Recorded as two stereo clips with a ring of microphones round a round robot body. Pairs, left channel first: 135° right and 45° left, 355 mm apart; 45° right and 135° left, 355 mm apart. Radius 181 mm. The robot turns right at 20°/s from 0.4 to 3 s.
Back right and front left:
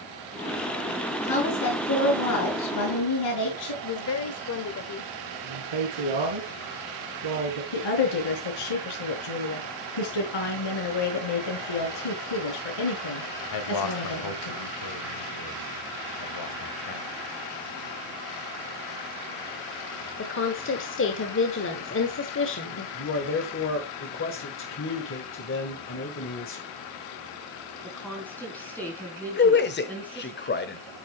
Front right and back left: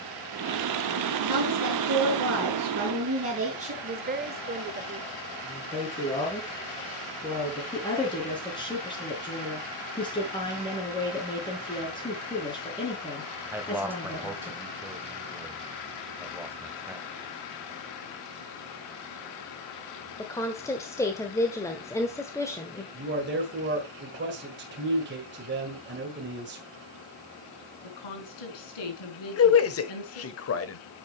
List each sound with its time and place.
1.2 s a woman speaking: 165° left, 5 m; by 3.7 s 160° right, 5 m
3.8 s a woman speaking: 170° right, 1.2 m
5.4 s a man speaking: 30° left, 4 m
7.7 s a woman speaking: 120° right, 4.5 m
13.5 s a man speaking: 140° right, 1.7 m
20.2 s a woman speaking: 120° right, 1.5 m
22.9 s a man speaking: 175° right, 1.9 m
27.8 s a woman speaking: 50° right, 4.5 m
29.4 s a man speaking: 80° right, 1.3 m